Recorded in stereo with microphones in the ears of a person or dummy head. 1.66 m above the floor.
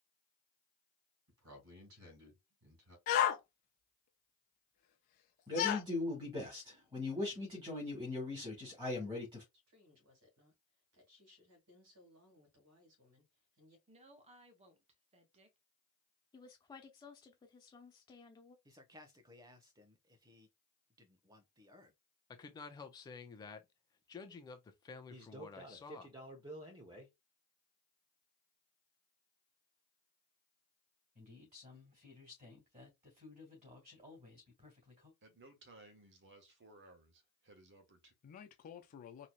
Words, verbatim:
You probably intended. In ah! Whatever you do will be best. When you wish me to join you in your researches, I am ready to... Strange, was it not, that she should have been so long with the wise woman, and yet... No, I won't, said Dick. He was quite exhausted with his long stay underwater. He sarcastically asked him if he didn't want the herb. I could not help saying that, judging of the family He's from what I saw... He's a fifty dollar bill anyway. Indeed, some feeders think that the food of a dog should always be perfectly cooked. At no time these last four hours had his opportunity. The knight called for a lot.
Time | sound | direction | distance
1.3 | a man speaking | 90° right | 2.5 m
3.1 | a shout | 40° left (ahead or behind) | 0.7 m
5.5 | a man speaking | 20° right (ahead or behind) | 1.7 m
9.5 | a woman speaking | 85° right | 2.5 m
13.9 | a woman speaking | 30° right (ahead or behind) | 1.2 m
16.3 | a woman speaking | 15° left (ahead or behind) | 0.8 m
18.6 | a man speaking | 20° right (ahead or behind) | 0.9 m
22.3 | a man speaking | 20° left (ahead or behind) | 0.8 m
25.1 | a man speaking | 20° right (ahead or behind) | 1.1 m
31.1 | a man speaking | 40° right (ahead or behind) | 2.5 m
35.2 | a man speaking | 60° right (ahead or behind) | 1.3 m
38.2 | a man speaking | 35° left (ahead or behind) | 0.7 m